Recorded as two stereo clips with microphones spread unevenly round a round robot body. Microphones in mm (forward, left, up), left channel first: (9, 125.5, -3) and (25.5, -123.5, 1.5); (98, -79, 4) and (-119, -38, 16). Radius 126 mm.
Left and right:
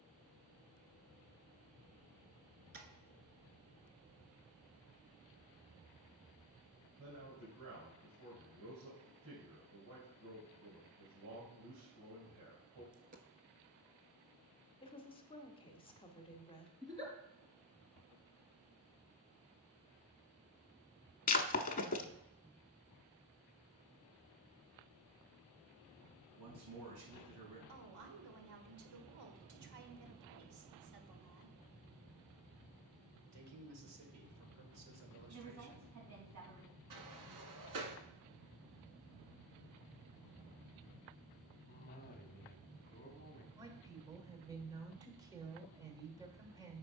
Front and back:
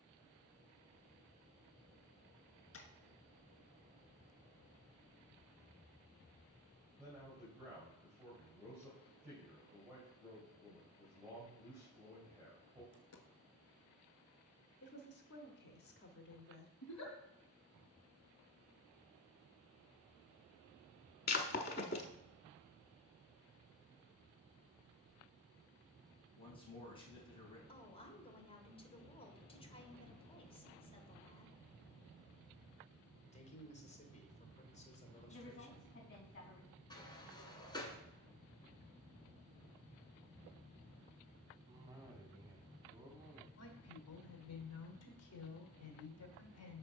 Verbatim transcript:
Then out of the ground before him rose up the figure of a white-robed woman with long, loose flowing hair. It was a scroll case covered in red. Once more she lifted her ring. Oh, I'm going out into the world to try and get a place, said the lad. Digging Mississippi for purposes of illustration. The results have been separated. Black people have been known to kill and eat their companions.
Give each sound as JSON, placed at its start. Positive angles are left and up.
{"t": 2.7, "sound": "tapping", "azimuth_deg": -30, "distance_m": 1.5}
{"t": 7.0, "sound": "a man speaking", "azimuth_deg": -110, "distance_m": 3.5}
{"t": 12.9, "sound": "a dropped coin", "azimuth_deg": -30, "distance_m": 1.0}
{"t": 14.8, "sound": "a woman speaking", "azimuth_deg": 25, "distance_m": 1.0}
{"t": 16.8, "sound": "a giggle", "azimuth_deg": -15, "distance_m": 3.0}
{"t": 21.3, "sound": "breaking glass", "azimuth_deg": 40, "distance_m": 0.7}
{"t": 26.4, "sound": "a man speaking", "azimuth_deg": -80, "distance_m": 4.5}
{"t": 27.7, "sound": "a woman speaking", "azimuth_deg": -75, "distance_m": 1.9}
{"t": 33.3, "sound": "a man speaking", "azimuth_deg": -70, "distance_m": 2.0}
{"t": 35.3, "sound": "a woman speaking", "azimuth_deg": -55, "distance_m": 3.5}
{"t": 36.9, "sound": "a sliding door", "azimuth_deg": -85, "distance_m": 1.7}
{"t": 41.7, "sound": "a cough", "azimuth_deg": 100, "distance_m": 1.1}
{"t": 43.5, "sound": "a woman speaking", "azimuth_deg": -10, "distance_m": 1.8}